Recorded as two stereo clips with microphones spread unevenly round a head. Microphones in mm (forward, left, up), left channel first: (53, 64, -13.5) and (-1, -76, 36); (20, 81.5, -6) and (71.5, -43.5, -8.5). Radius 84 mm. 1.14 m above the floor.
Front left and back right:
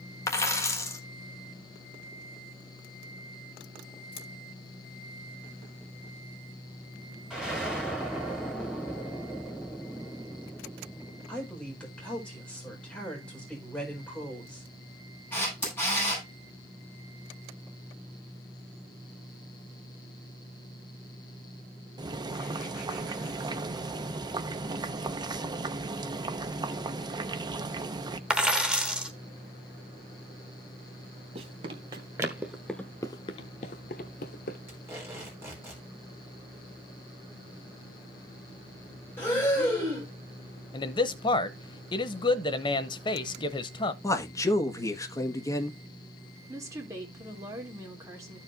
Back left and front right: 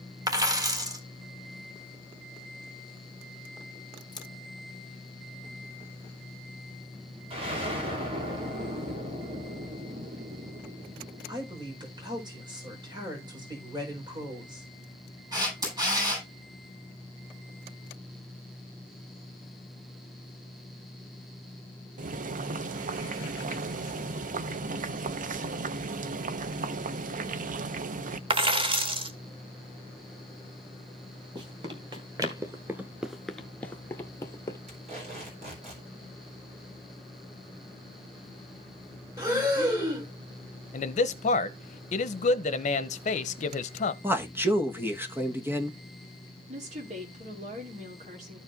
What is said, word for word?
I believe that Plautius or Terence was being read in prose. And in this part, it is good that a man's face give his tongue. By Jove, he exclaimed again. Mister Bate put a large meal coursing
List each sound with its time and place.
0.3 s a dropped coin: 10° right, 1.5 m
4.1 s scissors: 55° left, 1.8 m
7.3 s an explosion: 25° right, 3 m
11.3 s a woman speaking: 15° right, 4.5 m
15.3 s a camera shutter: 10° right, 8 m
22.0 s boiling: 45° right, 0.6 m
28.3 s a dropped coin: 55° right, 0.9 m
31.4 s running footsteps: 120° right, 1.9 m; by 34.6 s 50° left, 1.9 m
34.7 s tape being pulled: 35° right, 4 m
39.2 s breathing: 10° right, 5.5 m
40.7 s a man speaking: 100° left, 0.8 m
44.0 s a man speaking: 5° left, 1.4 m
46.5 s a woman speaking: 40° right, 3 m